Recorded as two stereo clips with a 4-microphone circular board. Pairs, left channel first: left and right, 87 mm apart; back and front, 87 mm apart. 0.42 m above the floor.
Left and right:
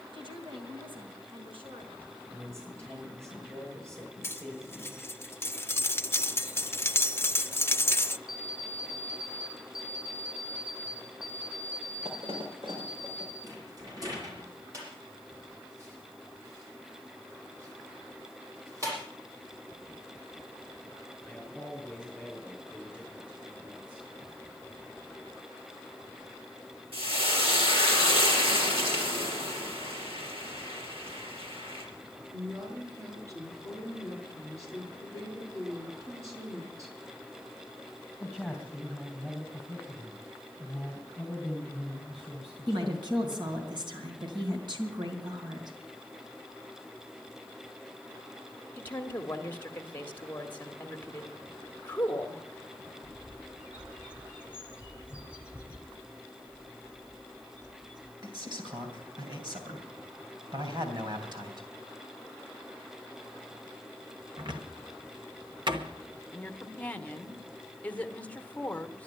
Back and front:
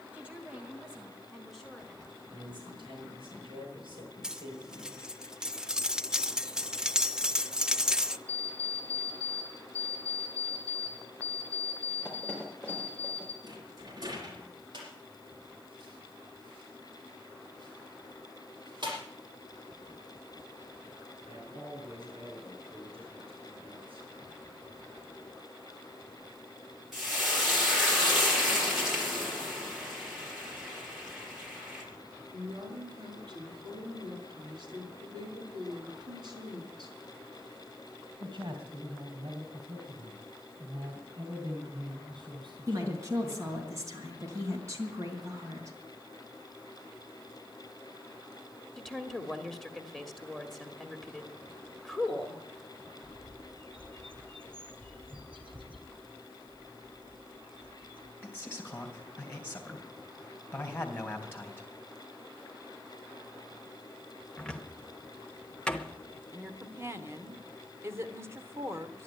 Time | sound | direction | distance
0.1 | a woman speaking | 75° right | 2.5 m
2.3 | a man speaking | 30° right | 9 m
4.2 | cutlery clinking | 75° left | 0.5 m
8.3 | an alarm clock | 105° right | 4.5 m
13.4 | a rattle | 45° right | 4.5 m
14.7 | a squeak | 40° right | 6.5 m
21.3 | a man speaking | 15° right | 9.5 m
26.9 | frying | 85° right | 4.5 m
32.3 | a woman speaking | 40° right | 5 m
38.2 | a man speaking | 5° right | 3 m
42.7 | a woman speaking | 55° right | 3.5 m
48.8 | a woman speaking | 105° left | 1.4 m
53.0 | a bird | 15° right | 2.0 m
56.8 | a bird | 70° right | 1.7 m
58.2 | a man speaking | 115° right | 3.5 m
64.4 | a cupboard door | 100° right | 1.1 m
66.3 | a woman speaking | 30° left | 1.0 m